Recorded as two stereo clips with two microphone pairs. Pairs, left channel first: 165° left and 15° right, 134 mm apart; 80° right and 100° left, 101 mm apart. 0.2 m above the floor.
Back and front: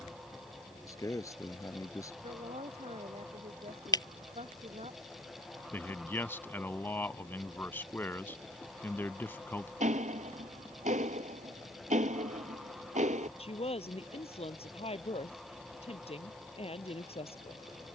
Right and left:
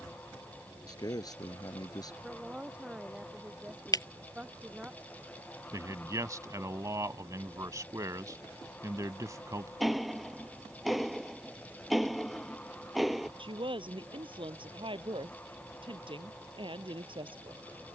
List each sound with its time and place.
0.9 s a man speaking: 130° right
2.2 s a woman speaking: 20° left
3.9 s breaking glass: 135° right
5.7 s a man speaking: 105° left
9.8 s ticking: 10° left
13.4 s a woman speaking: 125° left